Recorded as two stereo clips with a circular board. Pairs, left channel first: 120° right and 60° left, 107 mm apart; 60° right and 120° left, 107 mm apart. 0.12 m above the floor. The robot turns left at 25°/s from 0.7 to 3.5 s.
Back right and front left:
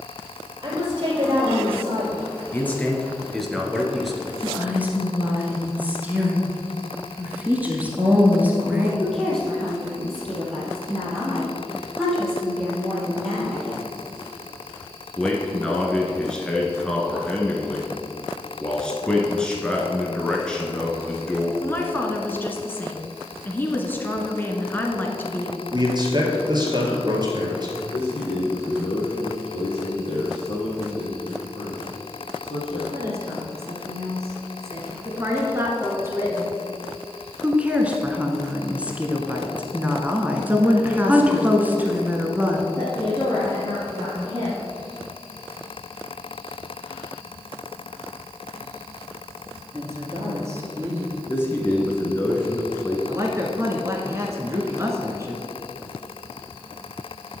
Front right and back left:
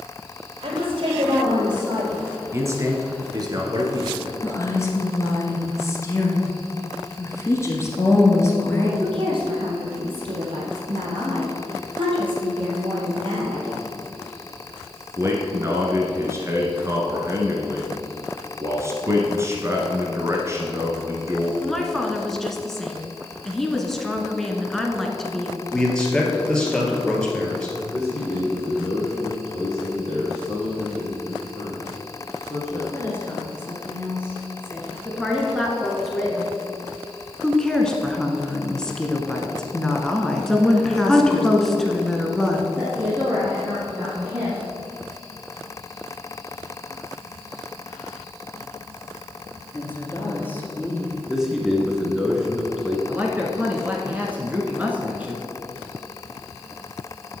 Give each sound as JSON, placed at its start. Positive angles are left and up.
{"t": 0.6, "sound": "a woman speaking", "azimuth_deg": 110, "distance_m": 2.5}
{"t": 2.5, "sound": "a man speaking", "azimuth_deg": 175, "distance_m": 1.8}
{"t": 4.4, "sound": "a woman speaking", "azimuth_deg": -10, "distance_m": 2.0}
{"t": 9.0, "sound": "a woman speaking", "azimuth_deg": 155, "distance_m": 3.5}
{"t": 15.2, "sound": "a man speaking", "azimuth_deg": 160, "distance_m": 1.3}
{"t": 21.6, "sound": "a woman speaking", "azimuth_deg": -140, "distance_m": 1.1}
{"t": 25.7, "sound": "a man speaking", "azimuth_deg": 20, "distance_m": 2.0}
{"t": 27.9, "sound": "a man speaking", "azimuth_deg": -145, "distance_m": 3.0}
{"t": 32.9, "sound": "a woman speaking", "azimuth_deg": 5, "distance_m": 2.0}
{"t": 35.0, "sound": "a woman speaking", "azimuth_deg": 30, "distance_m": 1.4}
{"t": 37.4, "sound": "a woman speaking", "azimuth_deg": 10, "distance_m": 1.0}
{"t": 40.5, "sound": "a woman speaking", "azimuth_deg": 20, "distance_m": 1.2}
{"t": 42.8, "sound": "a woman speaking", "azimuth_deg": -165, "distance_m": 2.5}
{"t": 49.7, "sound": "a woman speaking", "azimuth_deg": 5, "distance_m": 2.0}
{"t": 51.3, "sound": "a man speaking", "azimuth_deg": -160, "distance_m": 1.7}
{"t": 53.1, "sound": "a man speaking", "azimuth_deg": 65, "distance_m": 1.2}